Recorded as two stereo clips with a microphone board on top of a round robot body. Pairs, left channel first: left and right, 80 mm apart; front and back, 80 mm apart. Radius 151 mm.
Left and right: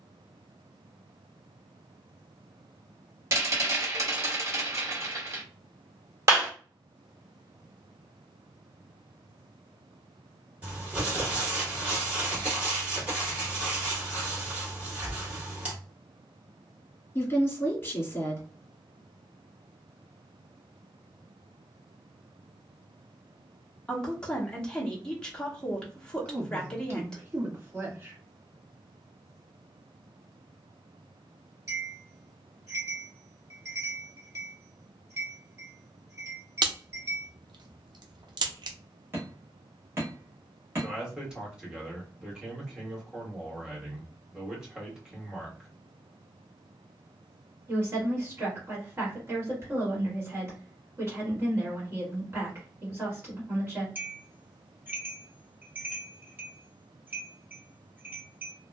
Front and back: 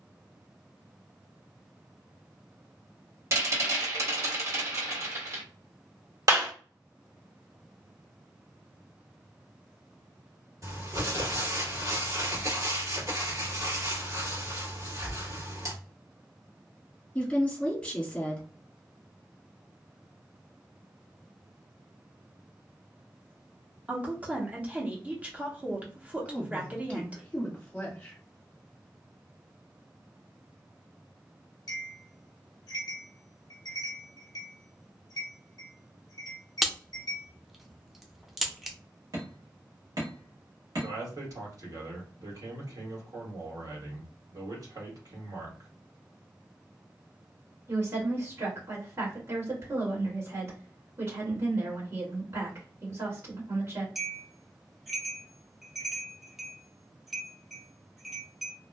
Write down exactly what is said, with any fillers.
You've been asleep, she said. Uncle Clem and Henny each caught hold of a foot of Raggedy Andy. Human flesh. Now as they talked together, there came a king of Cornwall riding, the which hight King Mark. He was suddenly struck by the fact that there was a pillow under his head, which hadn't been there when he had leaned back, exhausted, on the chest.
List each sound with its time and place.
3.3 s a rattle: 135° right, 1.5 m
6.3 s a clap: 140° right, 1.7 m
10.6 s crumpling: 155° right, 1.7 m
17.1 s a woman speaking: 65° left, 1.4 m
23.9 s a woman speaking: 150° left, 0.9 m
26.2 s a woman speaking: 60° right, 1.5 m
31.7 s a bell: 40° right, 0.9 m
36.6 s a crack: 95° right, 0.7 m
39.1 s hammering: 145° right, 1.3 m
40.8 s a man speaking: 170° right, 1.5 m
47.7 s a woman speaking: 135° right, 1.7 m
54.0 s a bell: 95° right, 1.0 m